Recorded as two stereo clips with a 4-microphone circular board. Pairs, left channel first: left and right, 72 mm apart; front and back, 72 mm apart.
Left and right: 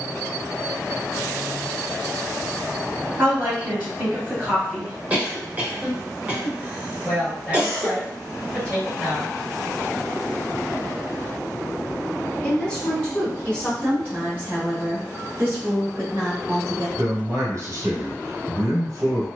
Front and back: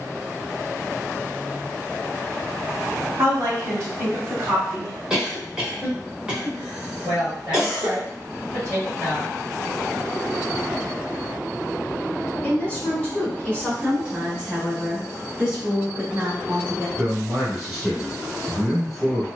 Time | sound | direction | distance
3.2 | a woman speaking | 155° right | 1.7 m
5.1 | a cough | 120° right | 1.0 m
7.0 | a woman speaking | 150° left | 1.5 m
12.4 | a woman speaking | 40° left | 0.9 m
13.8 | a woman speaking | 120° right | 1.2 m
17.0 | a man speaking | 95° right | 1.6 m